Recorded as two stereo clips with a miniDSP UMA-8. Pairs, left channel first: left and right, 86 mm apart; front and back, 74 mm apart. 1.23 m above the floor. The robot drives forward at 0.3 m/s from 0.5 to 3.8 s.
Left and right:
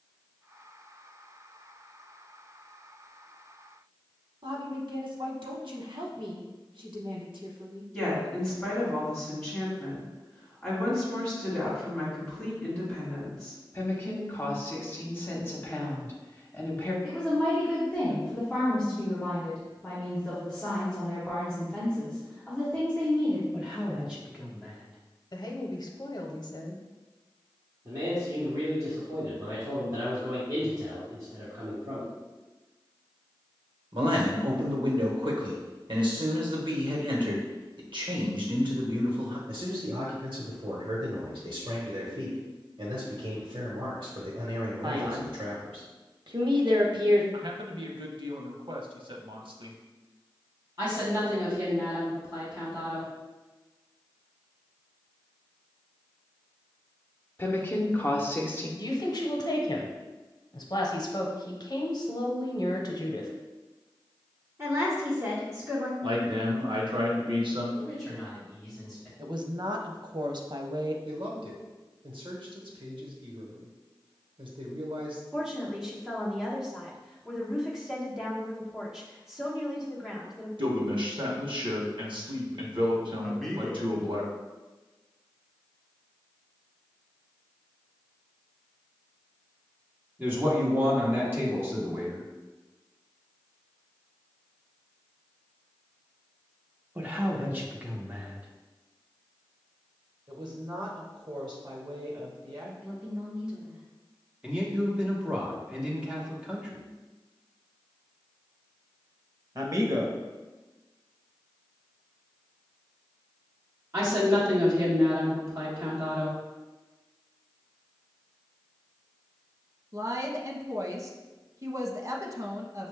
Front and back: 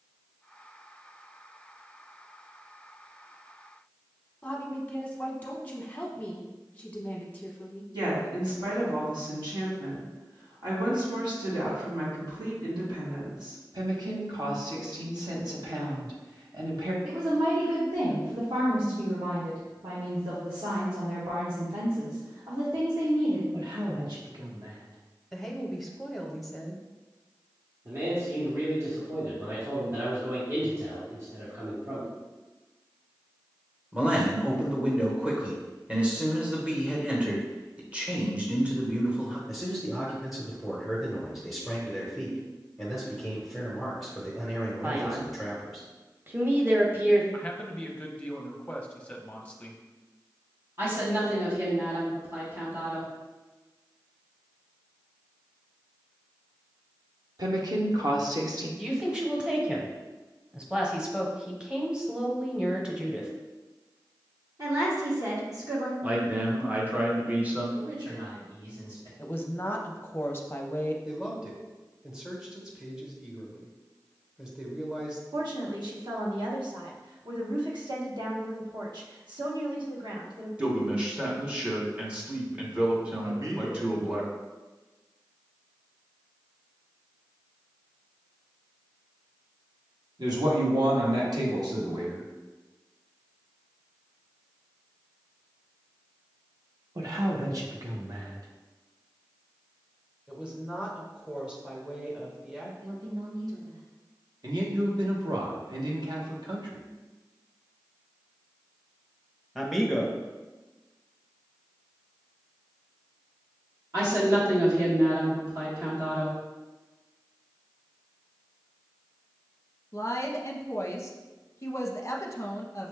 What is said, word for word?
Bobby McGinnis, why don't you help me? She demanded tearfully. Yet, in spite of all this enchantment, I once more stood out for my complete independence. Pemmican cost sixteen cents a pound, and impaired. It was a mighty good thing for the farmers to be reminded, by means of the signs on their barns and fences, of the things they needed. But Howard had she become mad? The hay will be spoiled, he said. The man seemed really disappointed when I told him that I was going into town instead of coming from it. Milan opened the window quickly, and as soon as the bee had entered, it changed into the beautiful hive. As soon as the occupants of the fort heard the noise, they sprang to their feet, and thus became fair marks for the unerring rifles of the trappers. To me there appeared... I happen to be a good deal in request, he said modestly. I said nothing of him, madam, replied Count Otto. Pemmican cost sixteen. Do you think she will take him? As Blassy spoke, he came slowly nearer to Judith. At last he said, scribbling. Like him, I tried to be some... The rich are not at ease in Spain. It was not, of course, by way... They loved it, and searched its pages eagerly, as they realized... Fortunately, she fell on the other side, where the roof extended down the little porch, so nearly to the ground that... Gilgamesh sat in the shed, and sleep enveloped him like two black... There's what you want on that table, said the waiter. But how had she become mad? It was not, of course, by way of the act. There'll be no need of that. And yet you have been abroad and in Catholic country. Amigo. I said nothing of him, madam, replied Count Otto. Lithe and poised, he was the epitome of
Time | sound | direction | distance
4.4 | a woman speaking | 70° right | 0.9 m
7.9 | a woman speaking | 175° left | 2.0 m
13.7 | a woman speaking | 160° left | 1.2 m
17.0 | a woman speaking | 170° left | 1.0 m
23.5 | a man speaking | 165° right | 1.2 m
25.3 | a woman speaking | 90° left | 0.6 m
27.9 | a man speaking | 135° right | 1.1 m
33.9 | a man speaking | 105° right | 1.0 m
39.5 | a man speaking | 95° right | 1.0 m
44.8 | a man speaking | 120° right | 0.8 m
47.3 | a man speaking | 75° right | 0.7 m
50.8 | a woman speaking | 135° right | 1.7 m
57.4 | a woman speaking | 155° left | 0.7 m
58.8 | a woman speaking | 100° left | 0.8 m
64.6 | a woman speaking | 145° right | 1.5 m
66.0 | a man speaking | 110° right | 0.8 m
67.8 | a man speaking | straight behind | 1.8 m
69.2 | a woman speaking | 60° right | 0.5 m
71.0 | a man speaking | 100° right | 1.0 m
75.3 | a woman speaking | 170° right | 1.0 m
80.6 | a man speaking | 105° right | 0.8 m
83.2 | a man speaking | 175° left | 0.8 m
90.2 | a man speaking | 155° right | 1.1 m
97.0 | a man speaking | 155° right | 0.8 m
100.3 | a woman speaking | 105° right | 1.1 m
102.8 | a woman speaking | 165° right | 1.0 m
104.4 | a man speaking | 165° right | 1.0 m
109.5 | a man speaking | 90° right | 0.7 m
113.9 | a woman speaking | 145° right | 1.3 m
119.9 | a woman speaking | 45° right | 0.6 m